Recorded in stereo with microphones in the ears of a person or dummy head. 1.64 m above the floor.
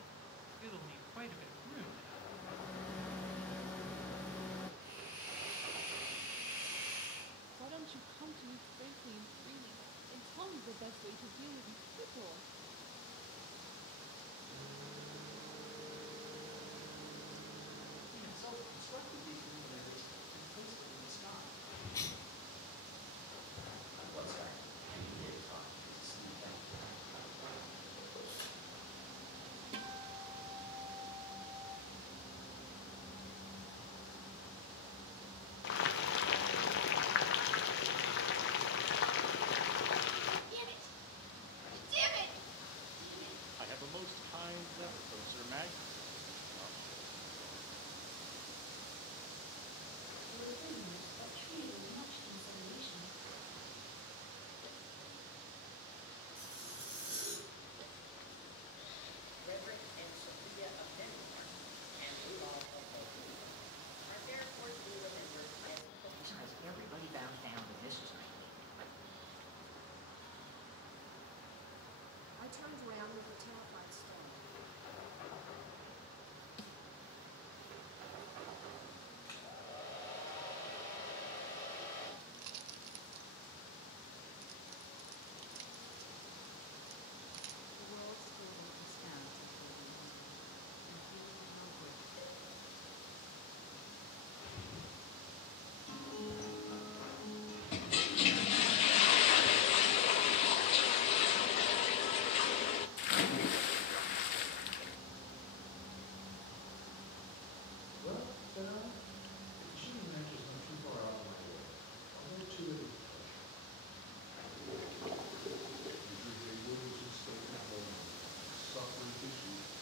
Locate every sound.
0.6 s a woman speaking: centre (ahead or behind), 1.3 m
2.3 s a rattle: 10° left (ahead or behind), 0.8 m
4.8 s a hiss: 10° right (ahead or behind), 6.5 m
7.6 s a woman speaking: 35° right (ahead or behind), 0.5 m
14.5 s a microwave: 25° right (ahead or behind), 3 m
18.1 s a man speaking: 15° left (ahead or behind), 3.5 m
21.9 s a cough: 20° left (ahead or behind), 0.7 m
24.0 s a man speaking: 10° right (ahead or behind), 7 m
28.0 s keys jangling: 25° left (ahead or behind), 6 m
29.7 s a guitar: 30° right (ahead or behind), 1.4 m
35.6 s boiling: 65° left (ahead or behind), 1.0 m
40.5 s a shout: 75° right (ahead or behind), 2.5 m
43.6 s a man speaking: 20° right (ahead or behind), 1.0 m
50.3 s a woman speaking: 10° left (ahead or behind), 9 m
56.4 s a zipper: 25° right (ahead or behind), 4.5 m
59.5 s a man speaking: 45° left (ahead or behind), 2.5 m
66.2 s a man speaking: 15° right (ahead or behind), 2.5 m
72.4 s a woman speaking: 60° right (ahead or behind), 2 m
76.6 s a snare drum: 30° left (ahead or behind), 2.5 m
79.2 s a hair dryer: 20° left (ahead or behind), 4 m
82.2 s a pop: 65° right (ahead or behind), 0.7 m
87.8 s a woman speaking: 60° left (ahead or behind), 1.1 m
92.2 s a cowbell: 45° left (ahead or behind), 2.5 m
95.9 s a guitar: 40° left (ahead or behind), 2.5 m
97.7 s a toilet flushing: 40° left (ahead or behind), 0.6 m
103.0 s a splash: 40° left (ahead or behind), 0.7 m
108.0 s a man speaking: 40° left (ahead or behind), 3 m
114.5 s boiling: 20° right (ahead or behind), 2.5 m
116.0 s a man speaking: centre (ahead or behind), 3.5 m